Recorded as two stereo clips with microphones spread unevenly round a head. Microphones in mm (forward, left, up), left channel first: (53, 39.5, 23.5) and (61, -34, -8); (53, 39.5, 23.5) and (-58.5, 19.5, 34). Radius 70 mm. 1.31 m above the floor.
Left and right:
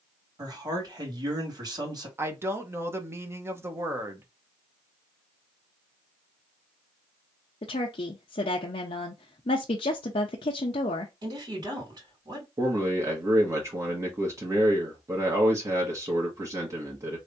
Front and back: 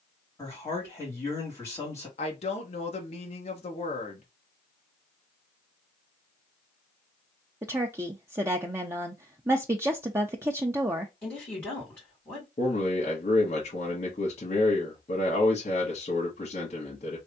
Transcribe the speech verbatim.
Her heart had yearned for some s I don't know the meaning of the word. "The turkey," said Agamemnon, "must be just above the kitchen door." And if you don't, what Formerly, I very much wanted Nicholas to marry her, but I always had a sort of presentiment that if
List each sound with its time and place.
0.4 s a man speaking: 60° right, 2.5 m
2.2 s a woman speaking: 30° right, 1.1 m
7.6 s a woman speaking: 120° left, 0.6 m
11.2 s a woman speaking: 65° right, 2.5 m
12.6 s a man speaking: 35° right, 1.4 m